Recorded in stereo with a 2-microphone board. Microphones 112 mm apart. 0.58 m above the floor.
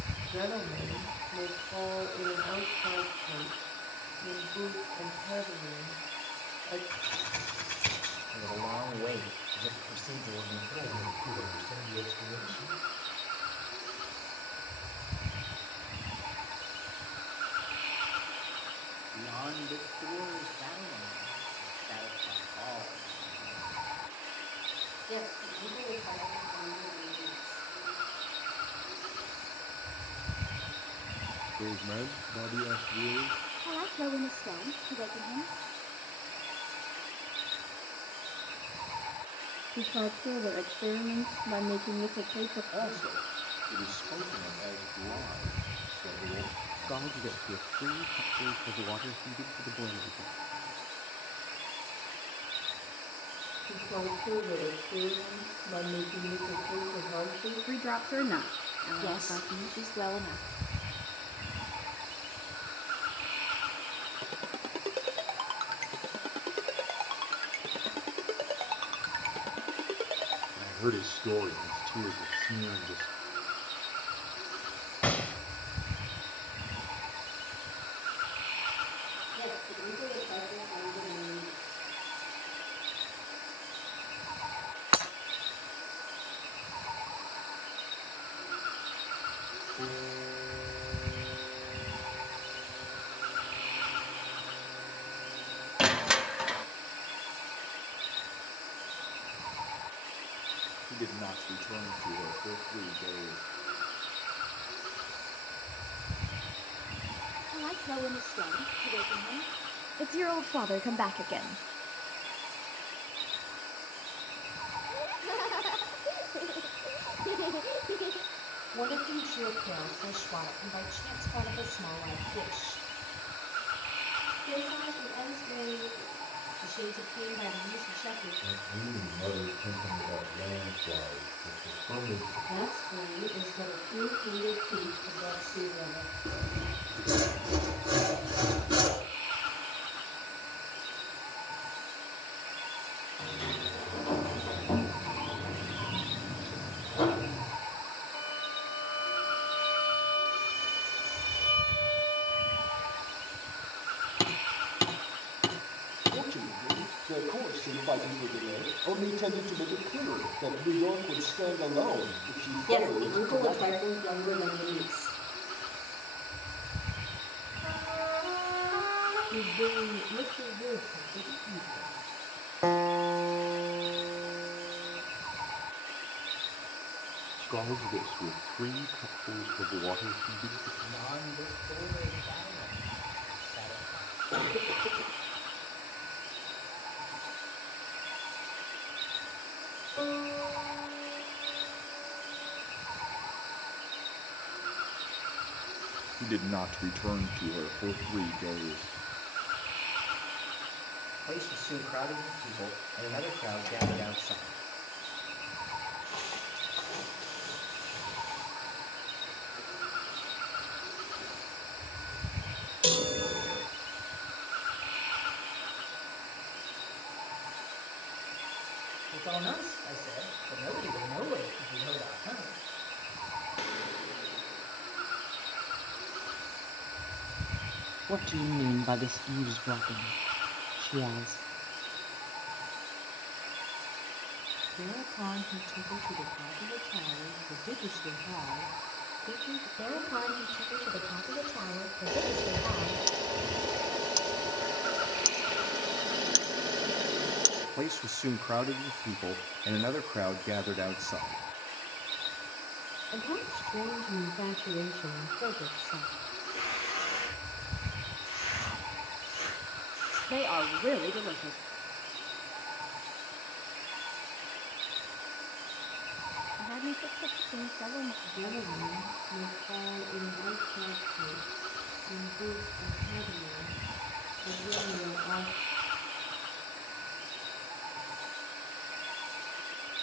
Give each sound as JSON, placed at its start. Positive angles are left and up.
{"t": 0.2, "sound": "a woman speaking", "side_deg": 15, "distance_m": 3.0}
{"t": 6.9, "sound": "scissors", "side_deg": 20, "distance_m": 5.0}
{"t": 8.3, "sound": "a man speaking", "side_deg": -45, "distance_m": 3.0}
{"t": 10.7, "sound": "a man speaking", "side_deg": -55, "distance_m": 3.0}
{"t": 19.1, "sound": "a man speaking", "side_deg": -15, "distance_m": 1.7}
{"t": 25.1, "sound": "a woman speaking", "side_deg": 75, "distance_m": 5.0}
{"t": 31.6, "sound": "a man speaking", "side_deg": -10, "distance_m": 0.7}
{"t": 33.6, "sound": "a woman speaking", "side_deg": -15, "distance_m": 0.9}
{"t": 39.8, "sound": "a woman speaking", "side_deg": -45, "distance_m": 0.9}
{"t": 42.7, "sound": "a man speaking", "side_deg": -65, "distance_m": 2.5}
{"t": 46.8, "sound": "a man speaking", "side_deg": 20, "distance_m": 0.6}
{"t": 53.7, "sound": "a woman speaking", "side_deg": 60, "distance_m": 3.0}
{"t": 57.7, "sound": "a woman speaking", "side_deg": 20, "distance_m": 1.0}
{"t": 59.0, "sound": "a woman speaking", "side_deg": 45, "distance_m": 1.2}
{"t": 64.2, "sound": "a ringtone", "side_deg": -65, "distance_m": 0.8}
{"t": 70.6, "sound": "a man speaking", "side_deg": -45, "distance_m": 1.0}
{"t": 72.1, "sound": "a clink", "side_deg": -5, "distance_m": 1.1}
{"t": 75.0, "sound": "a gunshot", "side_deg": 15, "distance_m": 0.6}
{"t": 79.4, "sound": "a woman speaking", "side_deg": 85, "distance_m": 8.0}
{"t": 84.9, "sound": "breaking glass", "side_deg": -60, "distance_m": 1.4}
{"t": 89.8, "sound": "a piano", "side_deg": -15, "distance_m": 4.5}
{"t": 95.8, "sound": "crushing", "side_deg": -5, "distance_m": 0.8}
{"t": 100.9, "sound": "a man speaking", "side_deg": 35, "distance_m": 1.5}
{"t": 107.5, "sound": "a woman speaking", "side_deg": 10, "distance_m": 1.3}
{"t": 110.0, "sound": "a woman speaking", "side_deg": -10, "distance_m": 0.7}
{"t": 114.9, "sound": "laughter", "side_deg": 25, "distance_m": 0.7}
{"t": 118.7, "sound": "a woman speaking", "side_deg": 75, "distance_m": 3.0}
{"t": 124.4, "sound": "a woman speaking", "side_deg": 75, "distance_m": 5.5}
{"t": 126.6, "sound": "a woman speaking", "side_deg": 40, "distance_m": 4.5}
{"t": 128.4, "sound": "a man speaking", "side_deg": 30, "distance_m": 9.5}
{"t": 132.5, "sound": "a woman speaking", "side_deg": 60, "distance_m": 9.5}
{"t": 136.2, "sound": "sawing", "side_deg": -45, "distance_m": 3.5}
{"t": 143.2, "sound": "a sliding door", "side_deg": 55, "distance_m": 3.0}
{"t": 148.1, "sound": "a violin", "side_deg": 70, "distance_m": 3.5}
{"t": 154.2, "sound": "hammering", "side_deg": 35, "distance_m": 1.5}
{"t": 156.1, "sound": "a man speaking", "side_deg": -65, "distance_m": 3.0}
{"t": 162.7, "sound": "a woman speaking", "side_deg": 80, "distance_m": 5.5}
{"t": 167.6, "sound": "a trumpet", "side_deg": -40, "distance_m": 4.0}
{"t": 169.3, "sound": "a woman speaking", "side_deg": -5, "distance_m": 3.0}
{"t": 172.6, "sound": "a guitar", "side_deg": -30, "distance_m": 1.1}
{"t": 177.4, "sound": "a man speaking", "side_deg": 15, "distance_m": 1.0}
{"t": 180.8, "sound": "a man speaking", "side_deg": 60, "distance_m": 3.5}
{"t": 184.3, "sound": "a cough", "side_deg": -55, "distance_m": 1.9}
{"t": 190.0, "sound": "a piano", "side_deg": 30, "distance_m": 0.7}
{"t": 196.2, "sound": "a man speaking", "side_deg": -10, "distance_m": 0.8}
{"t": 201.3, "sound": "a man speaking", "side_deg": 25, "distance_m": 3.0}
{"t": 203.7, "sound": "a door slam", "side_deg": 40, "distance_m": 2.0}
{"t": 206.0, "sound": "footsteps", "side_deg": 85, "distance_m": 4.0}
{"t": 212.8, "sound": "a chime", "side_deg": -55, "distance_m": 0.7}
{"t": 219.1, "sound": "a man speaking", "side_deg": -10, "distance_m": 4.0}
{"t": 223.6, "sound": "an explosion", "side_deg": 75, "distance_m": 0.8}
{"t": 228.1, "sound": "a woman speaking", "side_deg": -45, "distance_m": 0.8}
{"t": 234.7, "sound": "a woman speaking", "side_deg": 0, "distance_m": 1.4}
{"t": 239.8, "sound": "a woman speaking", "side_deg": 10, "distance_m": 3.0}
{"t": 242.1, "sound": "a camera shutter", "side_deg": -40, "distance_m": 1.2}
{"t": 247.8, "sound": "a man speaking", "side_deg": -30, "distance_m": 0.8}
{"t": 253.1, "sound": "a woman speaking", "side_deg": 70, "distance_m": 1.8}
{"t": 256.4, "sound": "tearing paper", "side_deg": 65, "distance_m": 7.0}
{"t": 260.3, "sound": "a woman speaking", "side_deg": -10, "distance_m": 0.8}
{"t": 266.6, "sound": "a woman speaking", "side_deg": 25, "distance_m": 0.7}
{"t": 268.2, "sound": "a woman speaking", "side_deg": 75, "distance_m": 4.5}
{"t": 274.5, "sound": "scissors", "side_deg": 55, "distance_m": 3.0}